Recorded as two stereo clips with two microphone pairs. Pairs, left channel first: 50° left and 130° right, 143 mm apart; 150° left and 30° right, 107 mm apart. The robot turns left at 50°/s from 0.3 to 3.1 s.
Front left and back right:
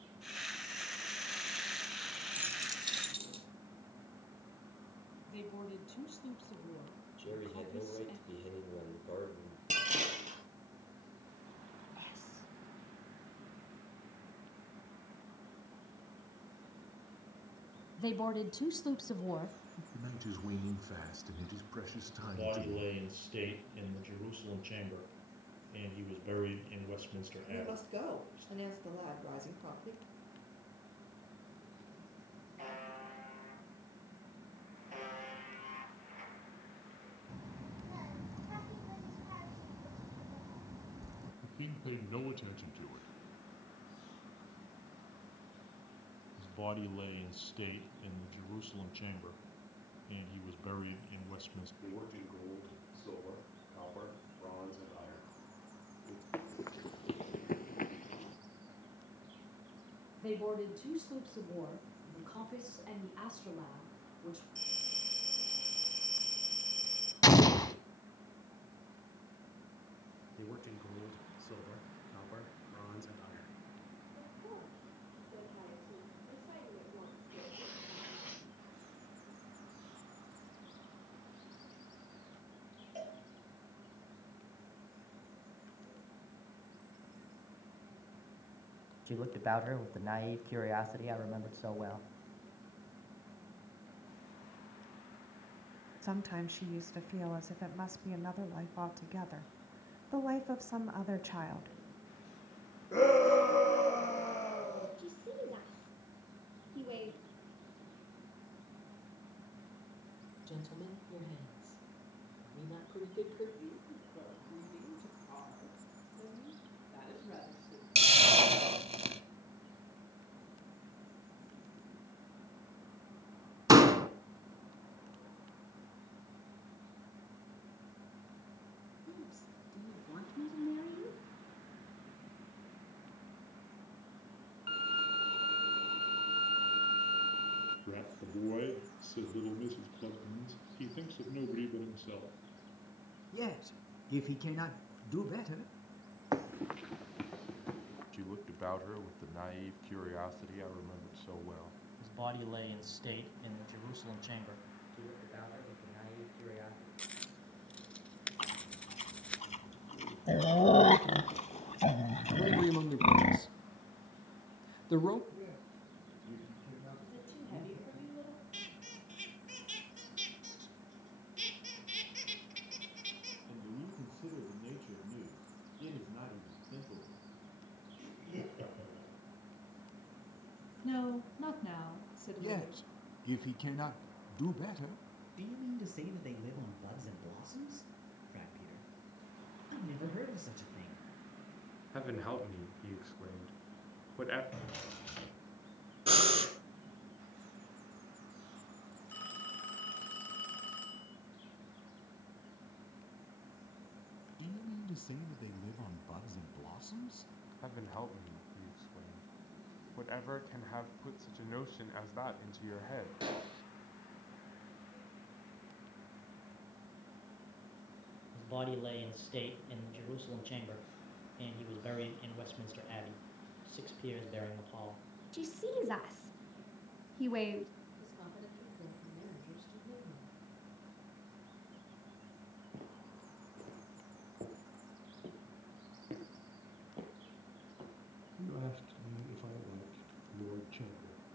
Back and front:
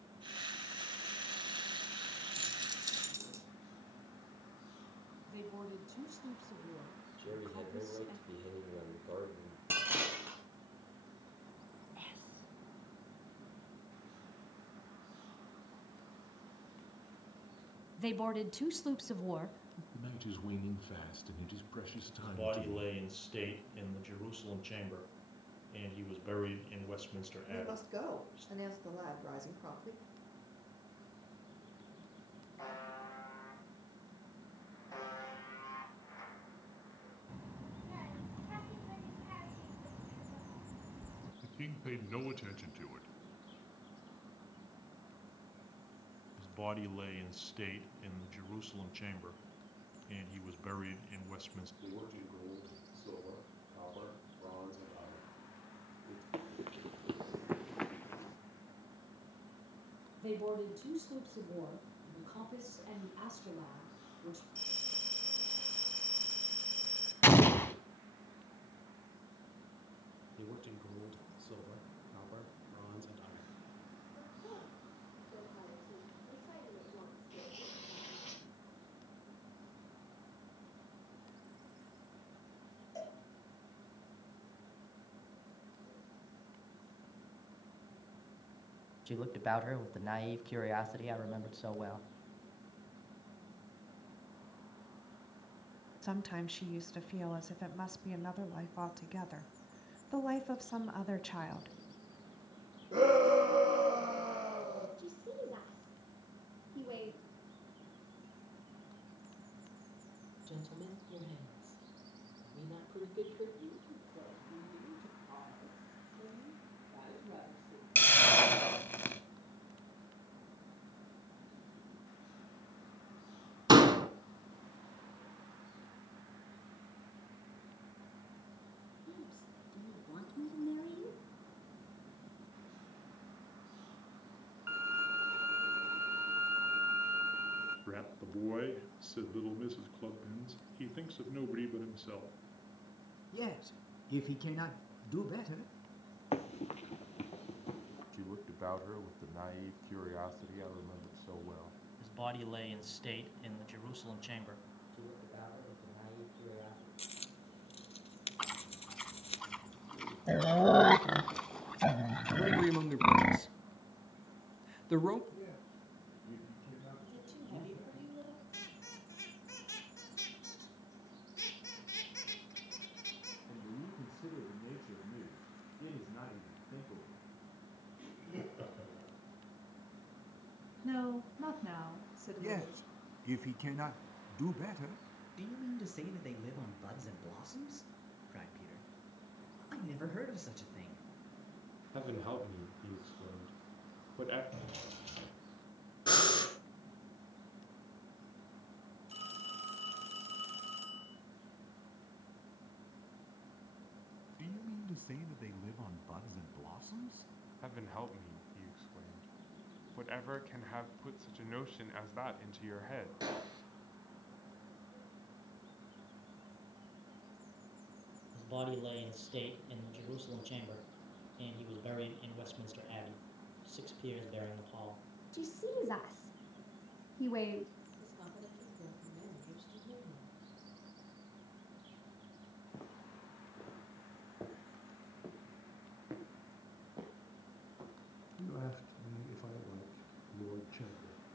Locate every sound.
2.3 s keys jangling: 50° right, 1.4 m; by 3.5 s 90° right, 1.4 m
5.3 s a woman speaking: 20° left, 1.9 m
7.2 s a man speaking: 5° left, 4.5 m
9.7 s dishes clattering: 100° right, 3.5 m
11.9 s whispering: 85° right, 1.1 m
18.0 s a woman speaking: 55° left, 1.2 m
19.9 s a man speaking: 170° left, 2 m
22.2 s a man speaking: 125° right, 5.5 m
27.5 s a woman speaking: 85° right, 5 m
32.6 s a buzzer: 155° right, 5 m
37.3 s a child speaking: 90° right, 0.9 m
41.4 s a man speaking: 65° left, 1.9 m
46.4 s a man speaking: 55° left, 1.6 m
51.8 s a man speaking: 25° right, 9.5 m
56.3 s running footsteps: 25° right, 1.7 m; by 58.4 s 90° left, 1.5 m
60.2 s a woman speaking: 50° right, 7.5 m
64.5 s a bell: 70° left, 2.5 m
67.2 s an explosion: 95° left, 1.3 m
70.4 s a man speaking: 15° right, 2.5 m
74.2 s a woman speaking: 165° right, 8 m
77.3 s tearing paper: 155° left, 5 m
83.0 s a cowbell: 155° right, 5 m
89.1 s a man speaking: 120° right, 1.3 m
96.0 s a woman speaking: 135° right, 1.0 m
102.9 s a shout: 25° right, 5.5 m
105.0 s a woman speaking: 75° right, 4.5 m
110.5 s a woman speaking: 15° right, 6.5 m
113.6 s a woman speaking: 35° right, 4 m
118.0 s a hiss: 145° right, 1.0 m
123.7 s a door slam: 70° right, 1.4 m
129.1 s a woman speaking: 115° left, 3.5 m
134.7 s a violin: 95° right, 1.4 m
137.9 s a man speaking: 50° left, 2.5 m
143.3 s a man speaking: 110° left, 2 m
146.3 s running footsteps: 170° left, 0.9 m; by 148.0 s 130° left, 3.5 m
148.1 s a man speaking: 40° right, 1.0 m
152.0 s a man speaking: 120° right, 1.4 m
154.9 s a man speaking: 50° right, 4 m
157.0 s a dropped coin: 135° left, 0.7 m
158.4 s chewing: 70° left, 0.6 m
162.4 s a man speaking: 50° left, 1.1 m
165.3 s a man speaking: straight behind, 3.5 m
167.0 s a woman speaking: 25° right, 7 m
168.5 s a squeak: 150° right, 2 m
173.5 s a man speaking: 160° right, 2.5 m
178.0 s laughter: 105° right, 5 m
180.8 s a woman speaking: 20° left, 2 m
182.4 s a man speaking: 20° left, 1.2 m
185.4 s a man speaking: 120° right, 4 m
191.9 s a man speaking: 40° right, 3 m
194.5 s a drawer: 30° right, 7.5 m
196.1 s breathing: 175° right, 2 m
199.1 s a phone ringing: 25° right, 2.5 m
204.4 s a man speaking: 35° left, 1.2 m
207.6 s a man speaking: 45° left, 1.1 m
213.2 s a gunshot: 75° right, 2.5 m
218.3 s a man speaking: 30° right, 5 m
225.3 s a woman speaking: 145° left, 1.2 m
228.0 s a woman speaking: 65° right, 9.5 m
232.7 s footsteps: 155° right, 4.5 m; by 237.9 s 75° right, 6.5 m
238.4 s a man speaking: 160° right, 1.9 m